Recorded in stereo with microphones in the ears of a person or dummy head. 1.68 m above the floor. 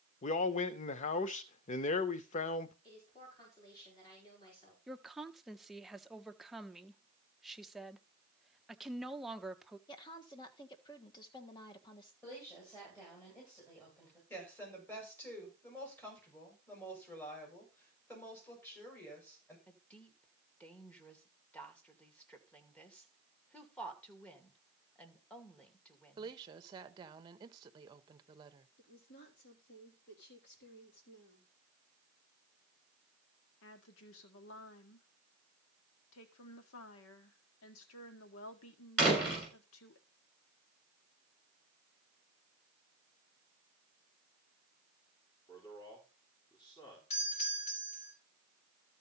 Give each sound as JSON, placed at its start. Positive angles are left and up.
{"t": 0.2, "sound": "a man speaking", "side_deg": 35, "distance_m": 0.7}
{"t": 2.8, "sound": "a woman speaking", "side_deg": 25, "distance_m": 5.0}
{"t": 4.9, "sound": "a woman speaking", "side_deg": 0, "distance_m": 0.8}
{"t": 9.9, "sound": "a woman speaking", "side_deg": 25, "distance_m": 1.5}
{"t": 12.2, "sound": "a woman speaking", "side_deg": 15, "distance_m": 8.0}
{"t": 14.3, "sound": "a woman speaking", "side_deg": 15, "distance_m": 5.0}
{"t": 19.7, "sound": "a woman speaking", "side_deg": 5, "distance_m": 2.0}
{"t": 26.2, "sound": "a woman speaking", "side_deg": -30, "distance_m": 0.9}
{"t": 28.8, "sound": "a woman speaking", "side_deg": 60, "distance_m": 3.5}
{"t": 33.6, "sound": "a woman speaking", "side_deg": 75, "distance_m": 1.4}
{"t": 39.0, "sound": "a door slam", "side_deg": 0, "distance_m": 6.0}
{"t": 45.5, "sound": "a man speaking", "side_deg": 25, "distance_m": 4.0}
{"t": 47.1, "sound": "a doorbell", "side_deg": 40, "distance_m": 5.0}